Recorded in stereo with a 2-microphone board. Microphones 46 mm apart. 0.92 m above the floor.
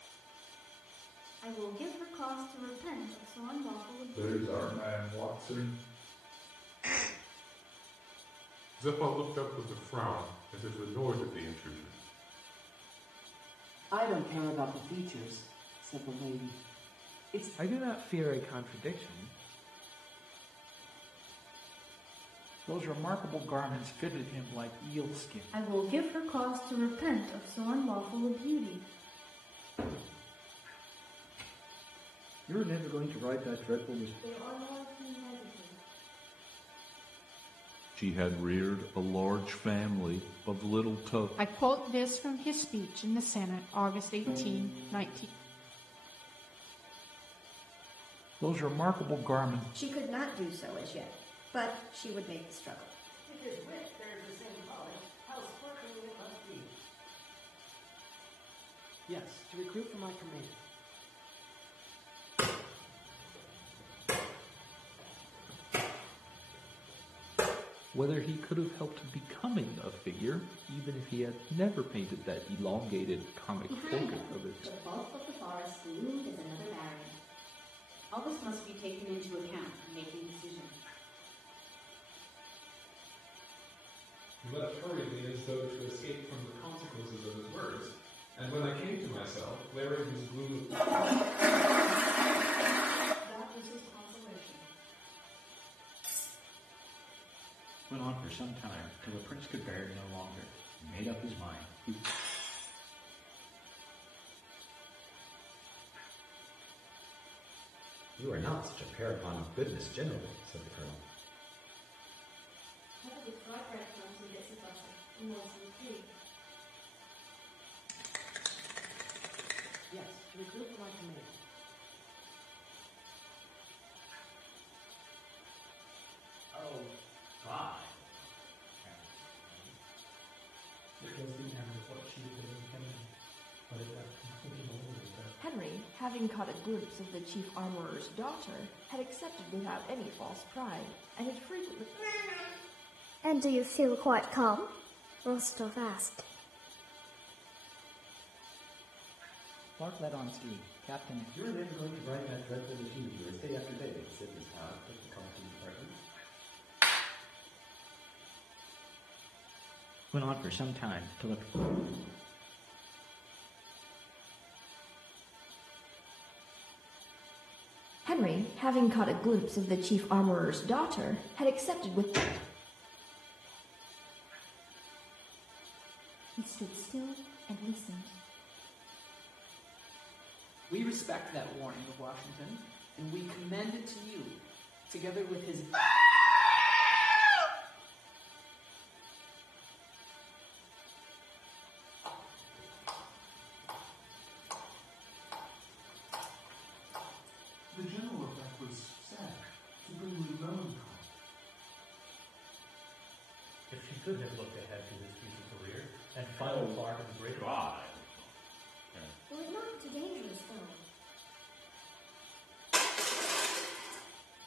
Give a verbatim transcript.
I will give her cause to repent of so unlawful a deed. There's our man, Watson. Zephyr looked up with a frown, as if annoyed at the intrusion. I don't care about the features, said the lady. It's... I do not fear a contradiction. Those remarkable garments fitted him like eel skin. I will give her cause to repent of so unlawful a beauty. You're never going to write that dreadful mistake. They are largely negative. She had reared a large family of little toads. I quote this from his speech in the Senate, August eighteenth, nineteen. Those remarkable garments. She could not do so as yet, but she would make the struggle. If his wit bears the same polish, how sparkling it must be. Yes, to recruit for my command. Whether he could have helped becoming a figure, even if he had never painted that elongated comic portrait of it. The bulk of the forest loomed as another barrier. All this must be taken into account in making decisions. He left hurriedly as though to escape from the consequences of his words, and when I came to myself, Larry was glued. That was his consolation. Went on for some time, till the prince could bear it no longer. He made up his mind. He... You are not such a paragon of goodness generally, said the colonel. Yes, to recruit for my command. Oh, God. It was the end of what she was intending, but it left him thinking a little bit. Henry, having caught a glimpse of the chief armorer's daughter, had accepted without any false pride, and had frequently... And do you feel quite calm? Rostov asked. Clark Ledonsky, Captain. You're never going to write that dreadful machine yours day after day, said Miss Todd, at the costume department. Went on for some time, till the... Henry, having caught a glimpse of the chief armorer's daughter, had accepted with... He stood still and listened. We respect that warning of Washington, and we commend it to you, together with his... The general effect was sad, supremely melancholy. If she could have looked ahead to his future career and final part of the great ride. It was not too dangerous, though.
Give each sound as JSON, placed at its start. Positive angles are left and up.
{"t": 1.4, "sound": "a woman speaking", "side_deg": 25, "distance_m": 2.5}
{"t": 4.2, "sound": "a man speaking", "side_deg": 70, "distance_m": 3.5}
{"t": 6.8, "sound": "a cough", "side_deg": -40, "distance_m": 0.7}
{"t": 8.8, "sound": "a man speaking", "side_deg": 10, "distance_m": 2.5}
{"t": 13.9, "sound": "a woman speaking", "side_deg": -65, "distance_m": 2.0}
{"t": 17.6, "sound": "a man speaking", "side_deg": -20, "distance_m": 0.7}
{"t": 22.7, "sound": "a man speaking", "side_deg": 20, "distance_m": 1.1}
{"t": 25.5, "sound": "a woman speaking", "side_deg": -40, "distance_m": 1.7}
{"t": 29.8, "sound": "a cupboard door", "side_deg": -55, "distance_m": 1.5}
{"t": 32.5, "sound": "a man speaking", "side_deg": -40, "distance_m": 1.0}
{"t": 34.2, "sound": "a woman speaking", "side_deg": 70, "distance_m": 3.5}
{"t": 38.0, "sound": "a man speaking", "side_deg": 20, "distance_m": 0.6}
{"t": 41.4, "sound": "a woman speaking", "side_deg": 30, "distance_m": 0.5}
{"t": 44.3, "sound": "a piano", "side_deg": -60, "distance_m": 1.5}
{"t": 48.4, "sound": "a man speaking", "side_deg": -10, "distance_m": 0.8}
{"t": 49.8, "sound": "a woman speaking", "side_deg": 10, "distance_m": 2.0}
{"t": 53.3, "sound": "a man speaking", "side_deg": 65, "distance_m": 5.5}
{"t": 59.1, "sound": "a man speaking", "side_deg": -20, "distance_m": 1.1}
{"t": 62.4, "sound": "hammering", "side_deg": -65, "distance_m": 4.0}
{"t": 67.9, "sound": "a man speaking", "side_deg": -15, "distance_m": 0.6}
{"t": 73.7, "sound": "a woman speaking", "side_deg": -40, "distance_m": 1.9}
{"t": 78.1, "sound": "a woman speaking", "side_deg": -30, "distance_m": 2.5}
{"t": 84.4, "sound": "a man speaking", "side_deg": 45, "distance_m": 4.5}
{"t": 90.7, "sound": "a toilet flushing", "side_deg": -40, "distance_m": 1.1}
{"t": 93.2, "sound": "a woman speaking", "side_deg": 35, "distance_m": 5.0}
{"t": 96.0, "sound": "cutlery clinking", "side_deg": -40, "distance_m": 2.5}
{"t": 97.9, "sound": "a man speaking", "side_deg": 25, "distance_m": 1.4}
{"t": 102.0, "sound": "cutlery clinking", "side_deg": -30, "distance_m": 5.0}
{"t": 108.2, "sound": "a man speaking", "side_deg": -35, "distance_m": 2.5}
{"t": 113.0, "sound": "a woman speaking", "side_deg": 50, "distance_m": 6.5}
{"t": 117.9, "sound": "a finger snap", "side_deg": 40, "distance_m": 1.0}
{"t": 119.9, "sound": "a man speaking", "side_deg": 30, "distance_m": 2.0}
{"t": 126.5, "sound": "a man speaking", "side_deg": -20, "distance_m": 6.5}
{"t": 131.0, "sound": "a man speaking", "side_deg": 45, "distance_m": 5.5}
{"t": 135.4, "sound": "a woman speaking", "side_deg": 25, "distance_m": 0.9}
{"t": 141.9, "sound": "a child speaking", "side_deg": 55, "distance_m": 3.5}
{"t": 143.2, "sound": "a woman speaking", "side_deg": -60, "distance_m": 0.6}
{"t": 149.8, "sound": "a man speaking", "side_deg": 30, "distance_m": 0.7}
{"t": 151.3, "sound": "a man speaking", "side_deg": 60, "distance_m": 3.0}
{"t": 156.8, "sound": "a clap", "side_deg": -65, "distance_m": 1.4}
{"t": 160.1, "sound": "a man speaking", "side_deg": -35, "distance_m": 0.7}
{"t": 161.5, "sound": "an explosion", "side_deg": 45, "distance_m": 3.5}
{"t": 168.1, "sound": "a woman speaking", "side_deg": 0, "distance_m": 0.8}
{"t": 172.1, "sound": "a gunshot", "side_deg": -25, "distance_m": 0.6}
{"t": 176.4, "sound": "a woman speaking", "side_deg": 40, "distance_m": 1.1}
{"t": 180.7, "sound": "a man speaking", "side_deg": 30, "distance_m": 2.0}
{"t": 185.7, "sound": "a scream", "side_deg": 20, "distance_m": 1.2}
{"t": 192.1, "sound": "a running tap", "side_deg": 70, "distance_m": 1.5}
{"t": 197.7, "sound": "a man speaking", "side_deg": -50, "distance_m": 7.5}
{"t": 203.7, "sound": "a man speaking", "side_deg": -60, "distance_m": 3.0}
{"t": 206.4, "sound": "a man speaking", "side_deg": 10, "distance_m": 1.3}
{"t": 209.3, "sound": "a woman speaking", "side_deg": 60, "distance_m": 3.0}
{"t": 212.7, "sound": "crushing", "side_deg": 10, "distance_m": 1.8}